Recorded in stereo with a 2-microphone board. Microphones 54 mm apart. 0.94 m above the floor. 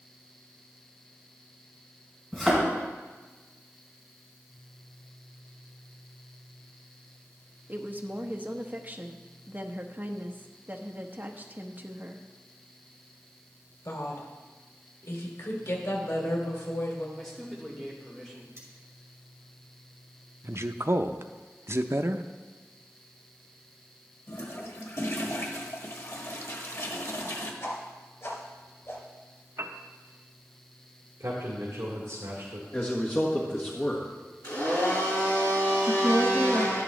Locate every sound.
2.3 s a thud: 10° left (ahead or behind), 4 m
7.7 s a woman speaking: 30° right (ahead or behind), 0.9 m
13.8 s a woman speaking: 75° left (ahead or behind), 2.5 m
17.2 s a man speaking: 10° left (ahead or behind), 3.5 m
18.6 s cutlery clinking: 50° right (ahead or behind), 2.5 m
20.4 s a man speaking: 55° right (ahead or behind), 0.5 m
24.3 s a toilet flushing: 60° left (ahead or behind), 1.3 m
27.6 s a whoosh: 55° left (ahead or behind), 2 m
29.6 s a piano: 45° right (ahead or behind), 0.8 m
31.2 s a man speaking: 60° right (ahead or behind), 2.5 m
32.7 s a man speaking: 35° left (ahead or behind), 1.4 m
34.4 s a blender: 65° left (ahead or behind), 6 m
35.8 s a woman speaking: 30° left (ahead or behind), 1.0 m